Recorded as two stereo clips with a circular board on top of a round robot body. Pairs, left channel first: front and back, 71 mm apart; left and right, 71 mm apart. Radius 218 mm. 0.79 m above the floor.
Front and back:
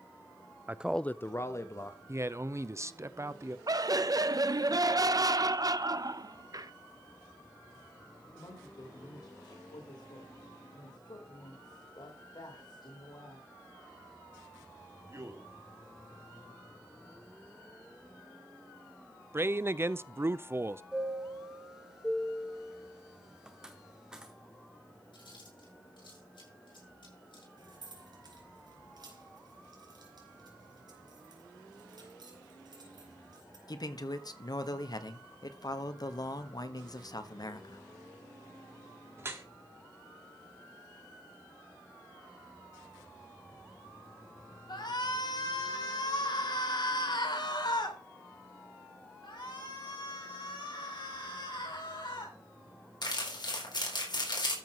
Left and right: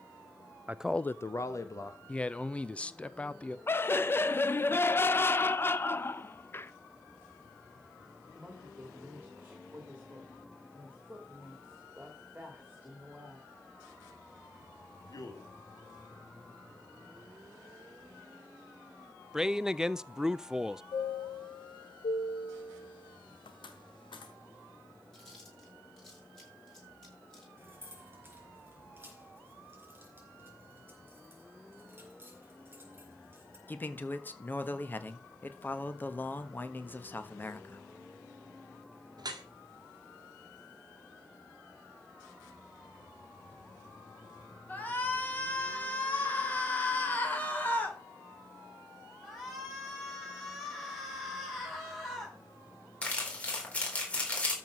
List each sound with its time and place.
0.7 s a man speaking: 140° right, 0.8 m; by 2.0 s 45° left, 1.9 m
2.1 s a man speaking: 155° left, 1.0 m
3.7 s laughter: 150° left, 0.9 m
8.3 s a woman speaking: 15° right, 2.5 m
15.0 s a man speaking: 130° left, 2.5 m
19.3 s a man speaking: 165° right, 0.7 m
20.9 s a chime: 100° left, 0.8 m
25.1 s chewing: 5° left, 7.5 m
27.6 s keys jangling: 155° right, 4 m
33.7 s a man speaking: 25° left, 1.4 m
39.2 s dripping: 125° right, 1.4 m
44.7 s a shout: 20° left, 3.5 m
49.2 s a shout: 5° left, 7 m
53.0 s crumpling: 15° left, 4.5 m